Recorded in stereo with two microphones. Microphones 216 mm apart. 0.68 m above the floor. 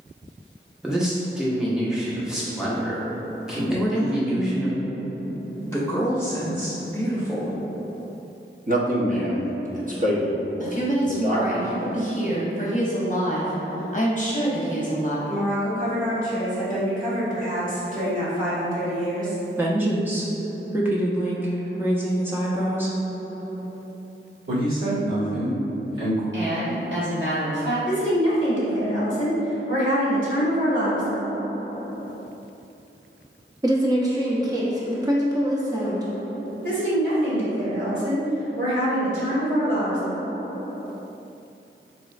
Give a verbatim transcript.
But this diminution of splendor came from diminution of the girl sense. Beautiful. Nothing, ma'am. It's fate. A few minutes more and he will be here, for he is alive. I am sure that he is alive. Morocco-covered armchairs have been recovered, perhaps, during that five and thirty years. Vengeance, repeated Blake, raising his eyebrows. But he said nothing, and... And, as a matter of fact... Visiting nothing, declared Allison. We're having the time of our lives. It is an extreme case, but the principle is sound. Visiting nothing, declared Allison. We're having the time of our lives.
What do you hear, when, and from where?
0.8 s a man speaking: 5° right (ahead or behind), 0.9 m
3.7 s a woman speaking: 10° left (ahead or behind), 0.6 m
8.7 s a man speaking: 40° right (ahead or behind), 0.8 m
10.6 s a woman speaking: 35° left (ahead or behind), 0.8 m
15.3 s a woman speaking: 40° right (ahead or behind), 1.5 m
19.6 s a woman speaking: 10° right (ahead or behind), 0.6 m
24.5 s a man speaking: 75° right (ahead or behind), 1.9 m
26.3 s a woman speaking: 60° right (ahead or behind), 1.5 m
27.9 s a woman speaking: 60° right (ahead or behind), 1.6 m
33.6 s a woman speaking: 20° right (ahead or behind), 0.5 m
36.6 s a woman speaking: 65° right (ahead or behind), 2.0 m